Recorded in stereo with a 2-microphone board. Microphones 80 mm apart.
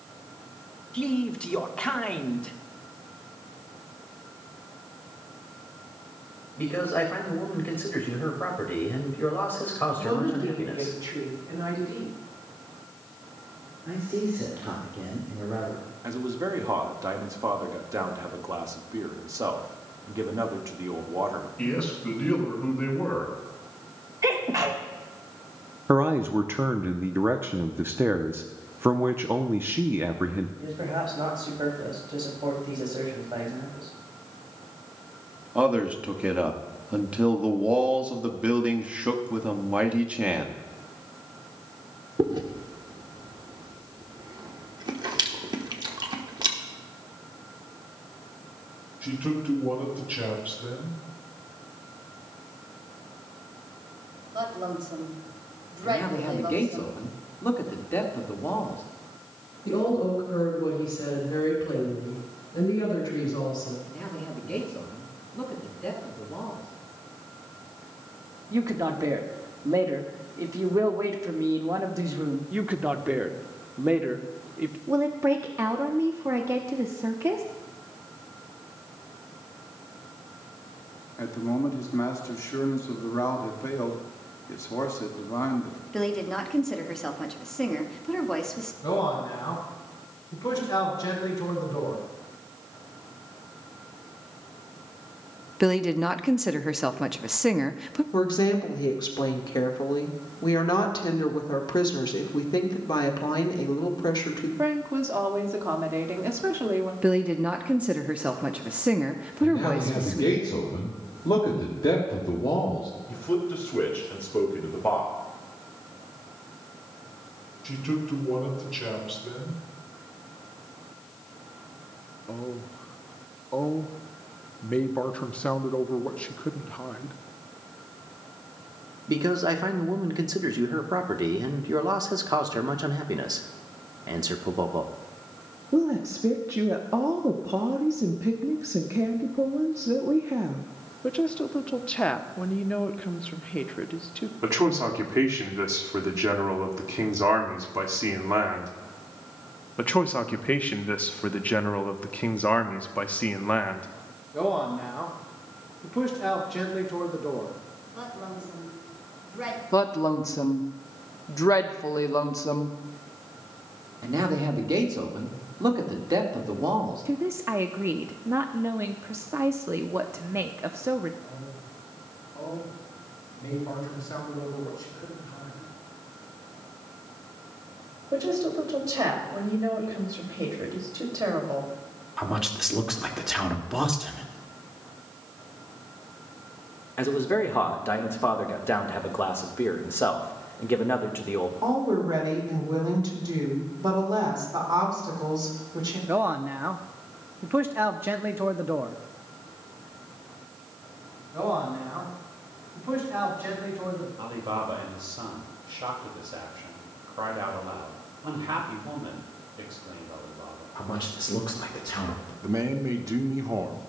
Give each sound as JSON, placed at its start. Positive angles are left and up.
{"t": 0.9, "sound": "a man speaking", "side_deg": 15, "distance_m": 1.1}
{"t": 6.6, "sound": "a man speaking", "side_deg": 25, "distance_m": 3.0}
{"t": 10.0, "sound": "a woman speaking", "side_deg": -50, "distance_m": 6.0}
{"t": 13.8, "sound": "a man speaking", "side_deg": -35, "distance_m": 2.0}
{"t": 16.0, "sound": "a man speaking", "side_deg": -45, "distance_m": 1.3}
{"t": 21.6, "sound": "a man speaking", "side_deg": 10, "distance_m": 5.0}
{"t": 24.2, "sound": "a sneeze", "side_deg": -45, "distance_m": 1.2}
{"t": 25.9, "sound": "a man speaking", "side_deg": -30, "distance_m": 0.6}
{"t": 30.6, "sound": "a man speaking", "side_deg": -75, "distance_m": 4.0}
{"t": 35.5, "sound": "a man speaking", "side_deg": -15, "distance_m": 1.0}
{"t": 42.2, "sound": "chewing", "side_deg": -60, "distance_m": 1.0}
{"t": 49.0, "sound": "a man speaking", "side_deg": -20, "distance_m": 4.0}
{"t": 54.3, "sound": "a woman speaking", "side_deg": -75, "distance_m": 2.5}
{"t": 55.8, "sound": "a man speaking", "side_deg": 30, "distance_m": 1.5}
{"t": 59.6, "sound": "a woman speaking", "side_deg": 70, "distance_m": 4.5}
{"t": 63.8, "sound": "a man speaking", "side_deg": 5, "distance_m": 6.5}
{"t": 68.5, "sound": "a man speaking", "side_deg": -45, "distance_m": 1.1}
{"t": 72.5, "sound": "a man speaking", "side_deg": -20, "distance_m": 0.9}
{"t": 74.9, "sound": "a woman speaking", "side_deg": -35, "distance_m": 0.7}
{"t": 81.2, "sound": "a man speaking", "side_deg": 40, "distance_m": 1.3}
{"t": 85.9, "sound": "a woman speaking", "side_deg": 5, "distance_m": 1.2}
{"t": 88.8, "sound": "a man speaking", "side_deg": 45, "distance_m": 5.0}
{"t": 95.6, "sound": "a woman speaking", "side_deg": -5, "distance_m": 0.5}
{"t": 98.1, "sound": "a woman speaking", "side_deg": 60, "distance_m": 1.3}
{"t": 104.6, "sound": "a woman speaking", "side_deg": -35, "distance_m": 1.3}
{"t": 107.0, "sound": "a woman speaking", "side_deg": -15, "distance_m": 0.6}
{"t": 109.4, "sound": "a man speaking", "side_deg": 65, "distance_m": 2.0}
{"t": 113.1, "sound": "a man speaking", "side_deg": 20, "distance_m": 3.5}
{"t": 117.6, "sound": "a man speaking", "side_deg": 0, "distance_m": 4.0}
{"t": 122.3, "sound": "a man speaking", "side_deg": 15, "distance_m": 0.7}
{"t": 129.1, "sound": "a man speaking", "side_deg": -50, "distance_m": 1.0}
{"t": 135.7, "sound": "a woman speaking", "side_deg": -35, "distance_m": 0.7}
{"t": 141.0, "sound": "a woman speaking", "side_deg": 15, "distance_m": 0.6}
{"t": 144.4, "sound": "a man speaking", "side_deg": -45, "distance_m": 1.5}
{"t": 149.8, "sound": "a man speaking", "side_deg": 20, "distance_m": 0.7}
{"t": 154.3, "sound": "a man speaking", "side_deg": 0, "distance_m": 1.1}
{"t": 157.9, "sound": "a woman speaking", "side_deg": -15, "distance_m": 5.0}
{"t": 159.7, "sound": "a woman speaking", "side_deg": 40, "distance_m": 0.9}
{"t": 164.0, "sound": "a man speaking", "side_deg": -55, "distance_m": 1.4}
{"t": 167.1, "sound": "a woman speaking", "side_deg": -35, "distance_m": 0.6}
{"t": 171.2, "sound": "a man speaking", "side_deg": 50, "distance_m": 5.0}
{"t": 178.1, "sound": "a woman speaking", "side_deg": -50, "distance_m": 2.5}
{"t": 182.2, "sound": "a man speaking", "side_deg": -5, "distance_m": 1.6}
{"t": 187.0, "sound": "a man speaking", "side_deg": 30, "distance_m": 1.3}
{"t": 191.6, "sound": "a woman speaking", "side_deg": -60, "distance_m": 3.0}
{"t": 196.1, "sound": "a man speaking", "side_deg": -25, "distance_m": 0.6}
{"t": 201.3, "sound": "a man speaking", "side_deg": -30, "distance_m": 5.0}
{"t": 204.2, "sound": "a man speaking", "side_deg": -75, "distance_m": 2.0}
{"t": 210.8, "sound": "a man speaking", "side_deg": 65, "distance_m": 1.4}
{"t": 212.4, "sound": "a man speaking", "side_deg": -45, "distance_m": 1.0}